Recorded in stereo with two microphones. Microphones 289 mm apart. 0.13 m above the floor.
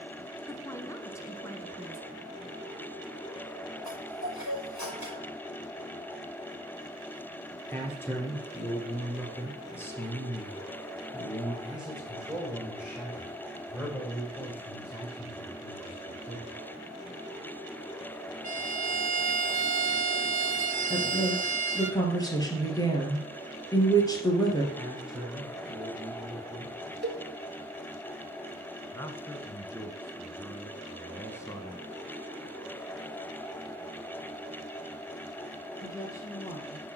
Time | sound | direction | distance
0.5 | a woman speaking | 10° left (ahead or behind) | 1.1 m
3.9 | a chime | 70° left (ahead or behind) | 4.5 m
7.7 | a man speaking | 10° left (ahead or behind) | 2.5 m
11.6 | a man speaking | 5° right (ahead or behind) | 7 m
18.4 | a violin | 65° right (ahead or behind) | 1.0 m
20.9 | a woman speaking | 10° left (ahead or behind) | 3 m
24.7 | a man speaking | 5° right (ahead or behind) | 5.5 m
27.0 | a cowbell | 35° right (ahead or behind) | 1.6 m
28.9 | a man speaking | 10° left (ahead or behind) | 1.2 m
35.8 | a woman speaking | 10° left (ahead or behind) | 4.5 m